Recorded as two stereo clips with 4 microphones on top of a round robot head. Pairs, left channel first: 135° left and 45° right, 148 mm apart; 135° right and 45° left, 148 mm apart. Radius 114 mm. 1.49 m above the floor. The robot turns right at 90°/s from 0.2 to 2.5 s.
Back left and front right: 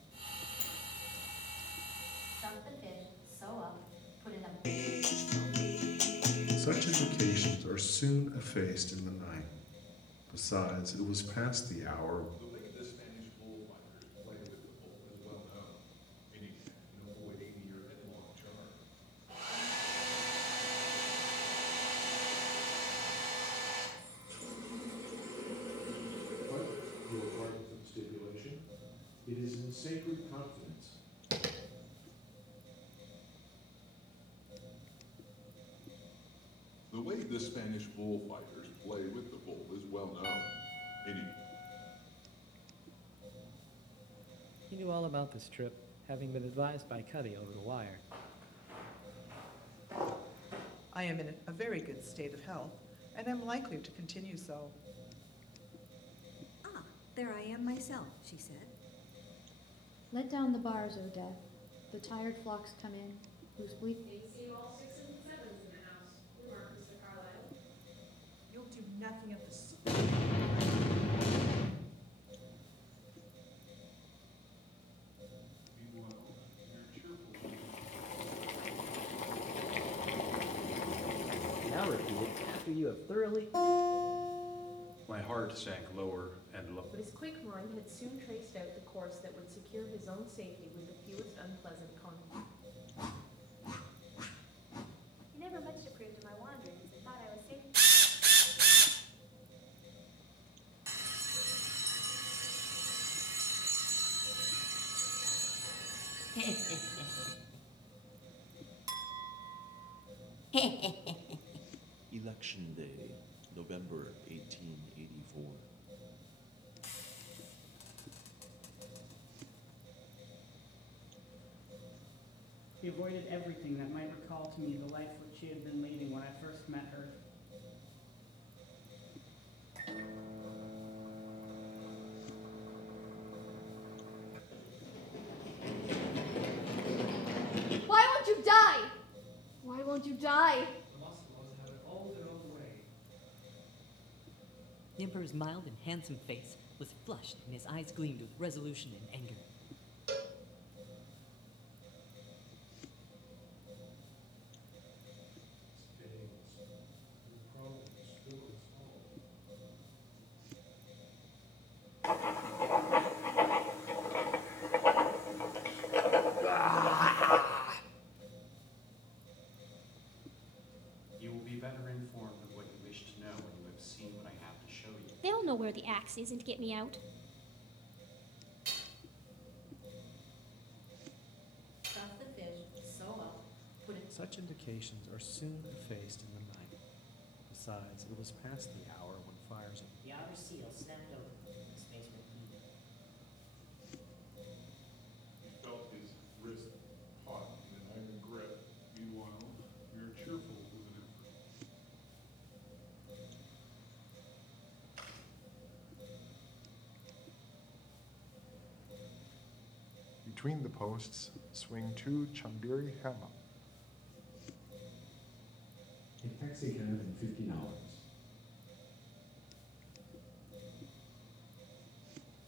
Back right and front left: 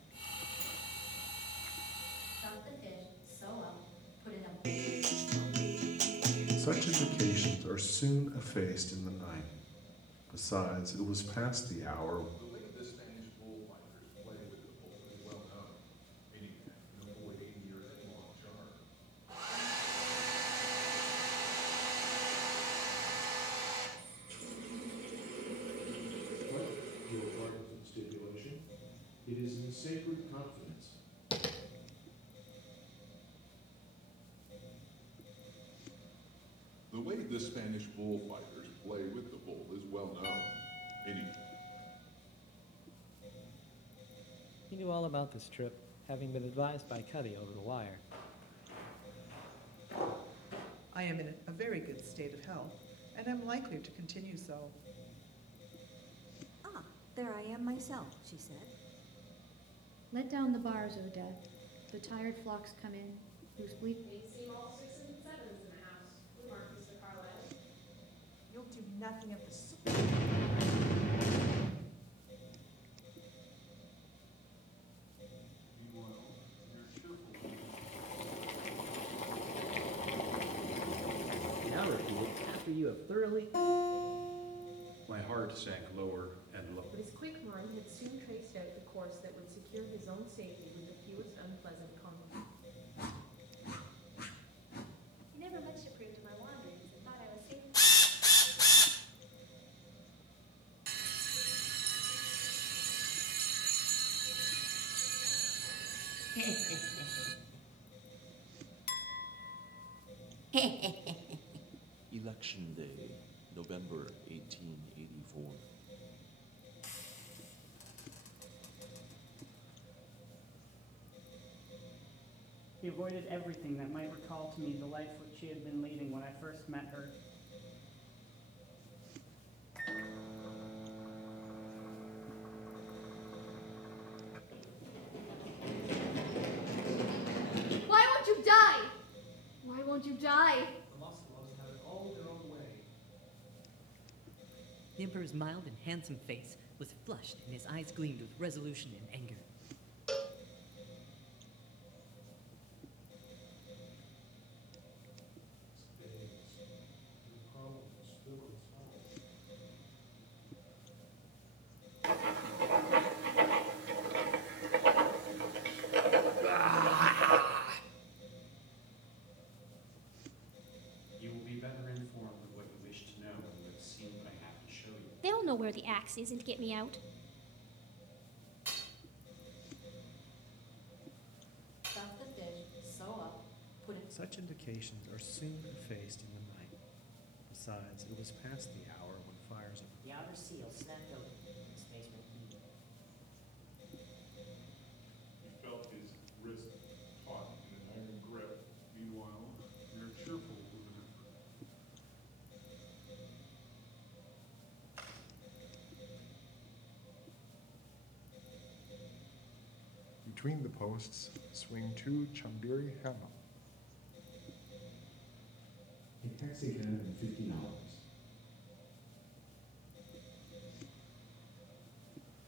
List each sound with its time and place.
0.6 s a sliding door: 115° left, 1.3 m; by 0.8 s 130° left, 1.3 m
2.4 s a woman speaking: 135° right, 8.5 m; by 4.5 s 125° right, 8.5 m
4.6 s a guitar: 90° left, 0.7 m
6.6 s a man speaking: 155° left, 2.0 m
12.4 s a man speaking: 170° left, 7 m
19.3 s a hair dryer: 20° right, 7 m
24.0 s a running tap: 25° left, 5 m
26.5 s a man speaking: 150° right, 5.5 m
31.3 s tapping: 75° right, 1.5 m
36.9 s a man speaking: 85° left, 3 m
40.2 s a piano: 145° right, 6.5 m
44.7 s a man speaking: 85° right, 0.6 m
48.1 s footsteps: 125° right, 7 m; by 50.7 s 110° right, 5 m
50.9 s a woman speaking: 45° left, 1.4 m
56.6 s a woman speaking: 115° left, 1.1 m
60.1 s a woman speaking: 70° left, 0.9 m
64.0 s a woman speaking: 65° right, 8.5 m
68.5 s a woman speaking: 65° right, 1.5 m
69.8 s an explosion: 175° right, 1.7 m
75.8 s a man speaking: 80° right, 4.5 m
77.3 s boiling: straight behind, 1.0 m
81.6 s a man speaking: 60° left, 0.8 m
83.5 s a guitar: 160° right, 7 m
85.1 s a man speaking: 45° left, 2.5 m
86.9 s a woman speaking: 45° left, 1.9 m
92.3 s a whoosh: 160° right, 1.5 m
95.3 s a woman speaking: 30° left, 6 m
97.7 s a drill: 70° right, 1.0 m
100.9 s a bell: 25° left, 0.9 m
106.3 s laughter: 170° right, 1.2 m
108.9 s a clink: 115° right, 0.9 m
110.5 s laughter: 80° left, 1.0 m
112.1 s a man speaking: 5° right, 0.9 m
116.8 s frying: 175° right, 2 m
122.8 s a man speaking: 145° left, 1.5 m
129.8 s a microwave: 55° right, 0.6 m
134.5 s running footsteps: 170° left, 3.5 m; by 137.8 s 150° right, 2.5 m
137.9 s a shout: 155° right, 0.7 m
140.9 s a man speaking: 70° right, 9 m
145.0 s a man speaking: 80° left, 0.6 m
150.1 s a cowbell: 50° right, 1.0 m
155.8 s a man speaking: 85° right, 7 m
162.0 s writing: 60° left, 0.7 m
166.4 s a scream: 60° left, 1.1 m
171.2 s a man speaking: 140° right, 6.5 m
175.2 s a woman speaking: straight ahead, 0.6 m
178.7 s hammering: 30° right, 8 m
181.9 s a woman speaking: 75° right, 4 m
184.1 s a man speaking: 170° right, 0.9 m
190.0 s a man speaking: 20° right, 7.5 m
195.4 s a man speaking: 105° right, 6.5 m
198.9 s a man speaking: 170° left, 3.5 m
205.0 s chewing: 30° right, 8.5 m
210.2 s a man speaking: 140° right, 0.8 m
216.2 s a man speaking: 145° right, 6 m